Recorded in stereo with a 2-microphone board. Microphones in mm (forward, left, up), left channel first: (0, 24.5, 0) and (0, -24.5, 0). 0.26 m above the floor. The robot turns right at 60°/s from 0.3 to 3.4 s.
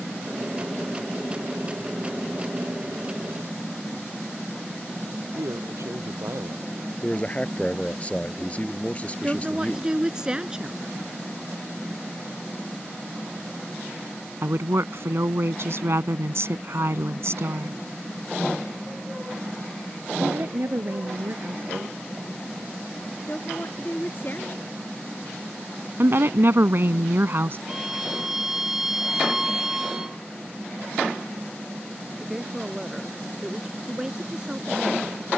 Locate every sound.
5.3 s a man speaking: 75° right (ahead or behind)
7.0 s a man speaking: 30° left (ahead or behind)
9.2 s a woman speaking: 15° right (ahead or behind)
14.4 s a woman speaking: 60° right (ahead or behind)
20.2 s a woman speaking: 45° right (ahead or behind)
23.3 s a woman speaking: 45° left (ahead or behind)
26.0 s a woman speaking: 55° right (ahead or behind)
27.7 s a violin: 10° right (ahead or behind)
32.2 s a woman speaking: 5° right (ahead or behind)
33.9 s a man speaking: 10° right (ahead or behind)